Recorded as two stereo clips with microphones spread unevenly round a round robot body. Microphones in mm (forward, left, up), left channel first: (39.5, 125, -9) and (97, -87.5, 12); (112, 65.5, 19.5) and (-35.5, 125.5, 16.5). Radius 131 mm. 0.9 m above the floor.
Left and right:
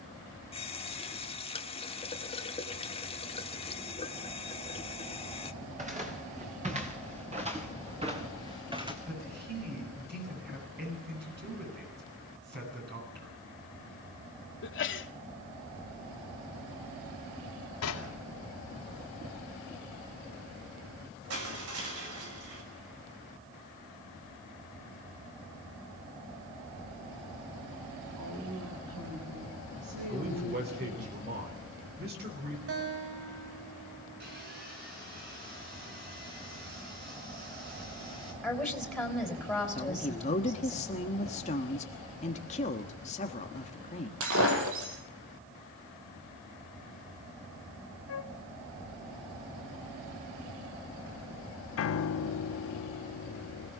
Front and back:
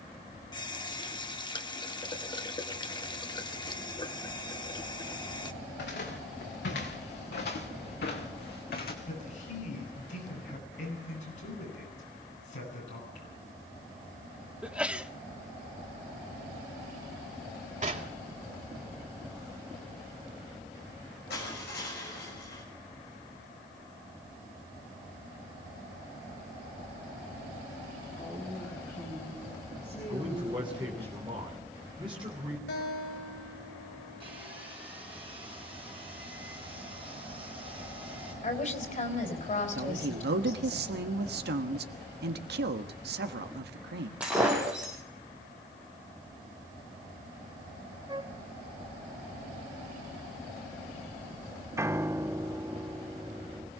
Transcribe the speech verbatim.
But he didn't have anything to do with it, said the doctor. Going to West Cambridge, Vermont, Mister Green... Our wishes come as a cross so he loaded his sling with stones and killed several of the cranes.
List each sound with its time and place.
0.5 s a running tap: 40° left, 1.5 m
5.6 s footsteps: 20° right, 7.5 m; by 9.0 s 5° right, 3 m
9.1 s a man speaking: 35° right, 10 m
14.6 s a sneeze: 75° left, 1.5 m
17.8 s knocking: 120° left, 3 m
21.3 s crushing: 70° right, 6 m
28.2 s a woman speaking: 90° right, 9 m
30.1 s a man speaking: 130° right, 3.5 m
32.7 s a guitar: 55° right, 4.5 m
34.2 s sawing: 130° right, 5.5 m
38.4 s a woman speaking: 15° left, 4 m
39.8 s a woman speaking: 170° left, 1.3 m
44.2 s breaking glass: 115° right, 4.5 m
48.1 s a flute: 100° left, 2.5 m
51.8 s a piano: 85° left, 0.6 m